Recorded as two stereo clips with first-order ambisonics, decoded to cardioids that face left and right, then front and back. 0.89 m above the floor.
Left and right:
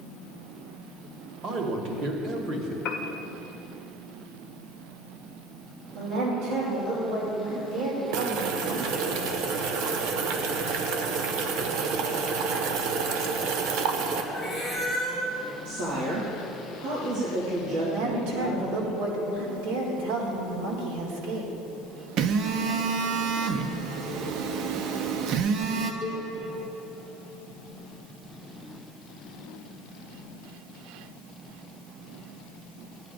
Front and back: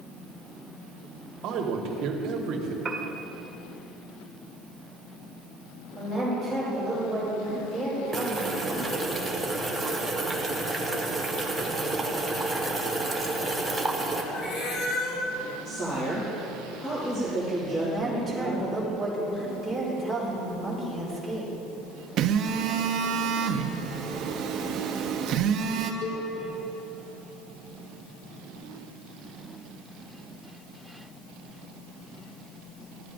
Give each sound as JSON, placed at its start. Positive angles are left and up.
{"t": 1.4, "sound": "a man speaking", "azimuth_deg": -140, "distance_m": 1.4}
{"t": 2.9, "sound": "a piano", "azimuth_deg": 115, "distance_m": 0.7}
{"t": 6.0, "sound": "a woman speaking", "azimuth_deg": -85, "distance_m": 2.5}
{"t": 8.1, "sound": "boiling", "azimuth_deg": -95, "distance_m": 0.8}
{"t": 14.3, "sound": "a cat meowing", "azimuth_deg": -20, "distance_m": 3.0}
{"t": 15.7, "sound": "a woman speaking", "azimuth_deg": -70, "distance_m": 1.8}
{"t": 17.8, "sound": "a woman speaking", "azimuth_deg": -95, "distance_m": 2.0}
{"t": 22.2, "sound": "a phone buzzing", "azimuth_deg": -135, "distance_m": 0.6}
{"t": 26.0, "sound": "a cowbell", "azimuth_deg": 10, "distance_m": 1.8}